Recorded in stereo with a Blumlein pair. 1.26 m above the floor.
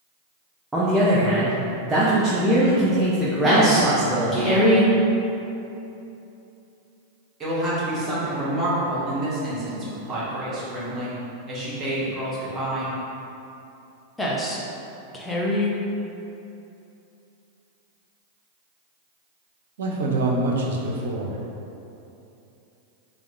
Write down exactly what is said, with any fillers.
On the other hand, that which merely contains the ground That's possibility scary. "It will have to be something remarkable in this instance," replied Grace grimly, as she bade the girls goodbye. Yes. Carrie. Life went on much as before.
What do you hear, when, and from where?
0.7 s a man speaking: 10° right, 0.6 m
3.4 s a woman speaking: 10° left, 1.6 m
7.4 s a woman speaking: 20° right, 1.3 m
14.2 s a woman speaking: 10° left, 0.6 m
19.8 s a man speaking: 60° right, 0.5 m